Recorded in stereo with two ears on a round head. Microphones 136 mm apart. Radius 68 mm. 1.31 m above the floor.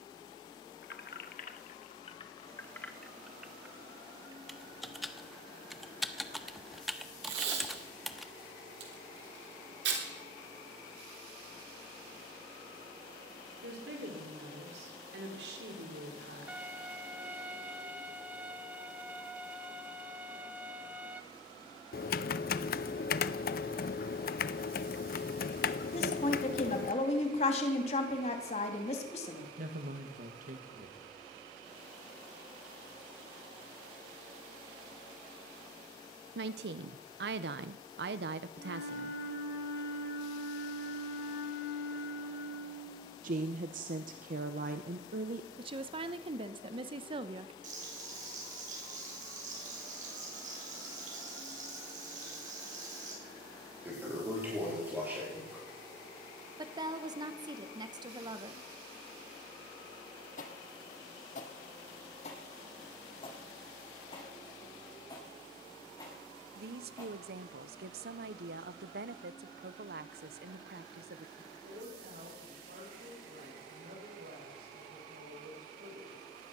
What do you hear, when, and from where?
0.8 s keys jangling: 65° left (ahead or behind), 1.3 m; by 4.4 s 25° right (ahead or behind), 1.5 m
4.5 s typing on a keyboard: centre (ahead or behind), 1.0 m
7.2 s tape being pulled: 80° right, 3.5 m
13.6 s a woman speaking: 75° right (ahead or behind), 4 m
16.5 s a violin: 10° right (ahead or behind), 0.9 m
21.9 s typing on a keyboard: 65° left (ahead or behind), 0.6 m
25.9 s a woman speaking: 40° left (ahead or behind), 2.5 m
29.6 s a man speaking: 55° right (ahead or behind), 1.7 m
36.4 s a woman speaking: 75° right (ahead or behind), 0.5 m
38.5 s a flute: 80° left, 5 m
43.2 s a woman speaking: 60° right (ahead or behind), 0.8 m
45.6 s a woman speaking: 35° right (ahead or behind), 0.8 m
47.6 s frying: 55° right (ahead or behind), 6.5 m
53.9 s a toilet flushing: 15° right (ahead or behind), 7 m
56.6 s a woman speaking: 25° right (ahead or behind), 1.3 m
60.4 s footsteps: 55° left (ahead or behind), 2 m; by 67.1 s 20° left (ahead or behind), 6.5 m
66.5 s a woman speaking: 70° right (ahead or behind), 0.7 m
71.4 s a woman speaking: 75° right (ahead or behind), 7.5 m